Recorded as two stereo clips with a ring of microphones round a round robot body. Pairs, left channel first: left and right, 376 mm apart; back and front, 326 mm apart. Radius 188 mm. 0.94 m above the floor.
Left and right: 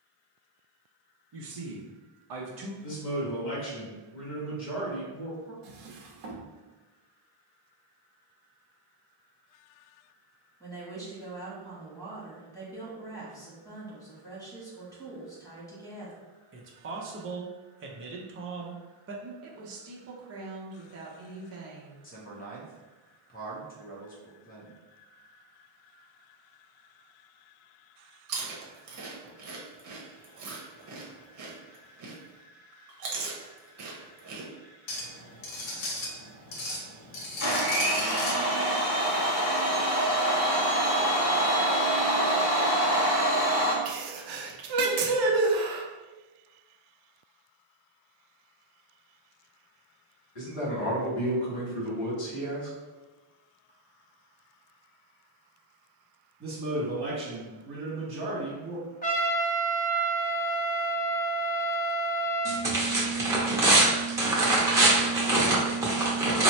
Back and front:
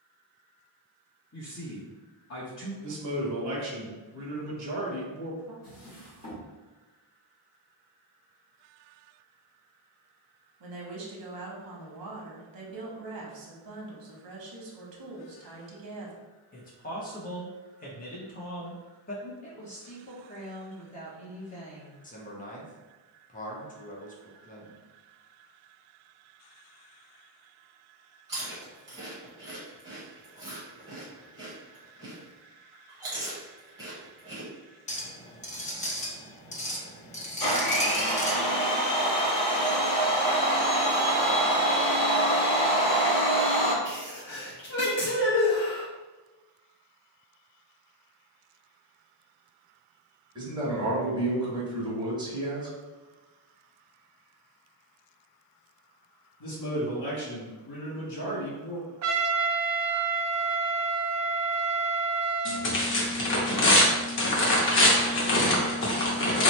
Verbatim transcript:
You see, I've two... This mode of election rendered a majority more important. When they wished to go out upon the water, they built rafts of bundles of rushes or tools tied together. It's possible, admitted Tom, but... It was steeple-crowned without any vane. December ninth, pardon to rebels proclaimed. Isn't that an automobile coming through the woods, he asked? This mode of election rendered a majority more...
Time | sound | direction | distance
1.3 | a man speaking | 125° right | 0.7 m
2.8 | a man speaking | 30° left | 1.3 m
5.6 | a drawer | 110° right | 0.9 m
10.6 | a woman speaking | 10° left | 1.1 m
16.5 | a man speaking | 130° right | 0.6 m
19.4 | a woman speaking | 120° right | 0.8 m
22.0 | a man speaking | 140° left | 0.7 m
28.3 | chewing | 75° right | 0.9 m
34.9 | a clink | 110° left | 0.8 m
37.4 | a blender | 115° left | 0.9 m
43.9 | a sneeze | 120° right | 0.7 m
50.4 | a man speaking | 75° left | 1.5 m
56.4 | a man speaking | 165° right | 1.6 m
59.0 | a trumpet | 25° left | 0.5 m
62.5 | tearing paper | 165° right | 0.6 m